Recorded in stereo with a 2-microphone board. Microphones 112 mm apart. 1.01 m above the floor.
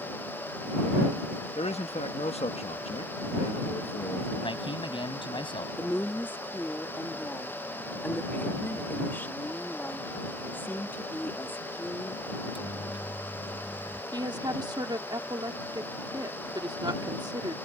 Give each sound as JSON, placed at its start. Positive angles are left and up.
{"t": 1.6, "sound": "a man speaking", "side_deg": 70}
{"t": 4.4, "sound": "a man speaking", "side_deg": 50}
{"t": 5.8, "sound": "a woman speaking", "side_deg": 20}
{"t": 12.4, "sound": "a microwave", "side_deg": 50}
{"t": 14.1, "sound": "a woman speaking", "side_deg": -40}